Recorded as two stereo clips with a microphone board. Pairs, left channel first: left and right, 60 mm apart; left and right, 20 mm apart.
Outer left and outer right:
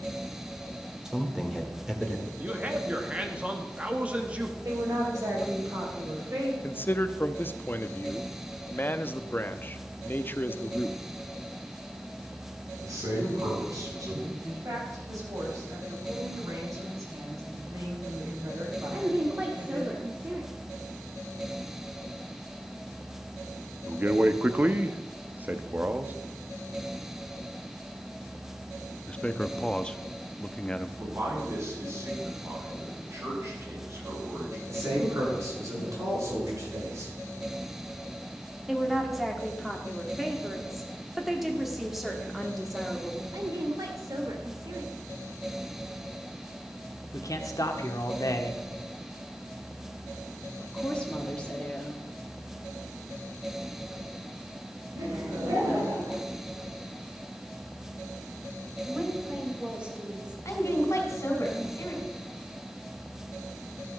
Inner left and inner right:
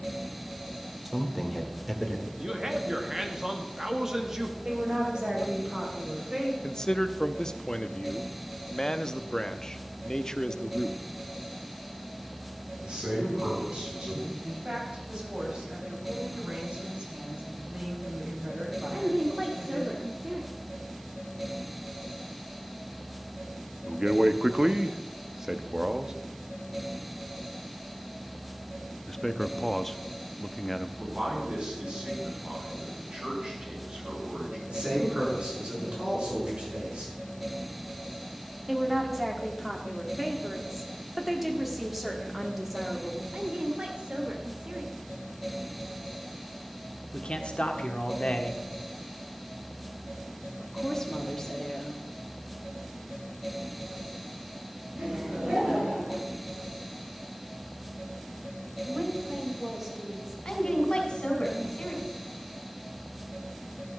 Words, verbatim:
Something had evidently. You have your hands on thousands you... They were not exactly popular faith. Considered from this point of view, man is the branch, nature is the root. The same purpose is a... In fact, this horse, after holding the reins in his hands and fleeing from the Confederate fire... I'm being quite sober and serious. You'll get away quickly, said Quarles. The speaker paused, looking at him. For by this is signified that the church takes her origin. The same purpose was in the tall soldier's face. They were not exactly popular favorites, but they did receive certain undesirable... I'm being quite sober and serious. We can't stop here all day. Of course, Mother, said Adam. When playing wolves, please. I'm getting quite sober and serious.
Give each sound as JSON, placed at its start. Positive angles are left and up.
{"t": 1.1, "sound": "a man speaking", "side_deg": -5, "distance_m": 1.8}
{"t": 2.4, "sound": "a man speaking", "side_deg": -25, "distance_m": 1.3}
{"t": 4.7, "sound": "a woman speaking", "side_deg": -65, "distance_m": 3.0}
{"t": 6.6, "sound": "a man speaking", "side_deg": 35, "distance_m": 0.5}
{"t": 12.8, "sound": "a man speaking", "side_deg": -70, "distance_m": 6.5}
{"t": 14.4, "sound": "a woman speaking", "side_deg": -65, "distance_m": 4.5}
{"t": 18.9, "sound": "a woman speaking", "side_deg": -25, "distance_m": 1.3}
{"t": 23.9, "sound": "a man speaking", "side_deg": -25, "distance_m": 0.6}
{"t": 29.1, "sound": "a man speaking", "side_deg": 15, "distance_m": 0.5}
{"t": 31.0, "sound": "a man speaking", "side_deg": -55, "distance_m": 5.5}
{"t": 34.7, "sound": "a man speaking", "side_deg": -65, "distance_m": 7.0}
{"t": 38.7, "sound": "a woman speaking", "side_deg": -5, "distance_m": 1.8}
{"t": 43.3, "sound": "a woman speaking", "side_deg": -70, "distance_m": 1.8}
{"t": 47.1, "sound": "a man speaking", "side_deg": 65, "distance_m": 1.3}
{"t": 50.6, "sound": "a woman speaking", "side_deg": 20, "distance_m": 1.4}
{"t": 55.0, "sound": "laughter", "side_deg": -75, "distance_m": 6.5}
{"t": 58.9, "sound": "a woman speaking", "side_deg": -15, "distance_m": 2.5}
{"t": 60.5, "sound": "a woman speaking", "side_deg": 50, "distance_m": 3.0}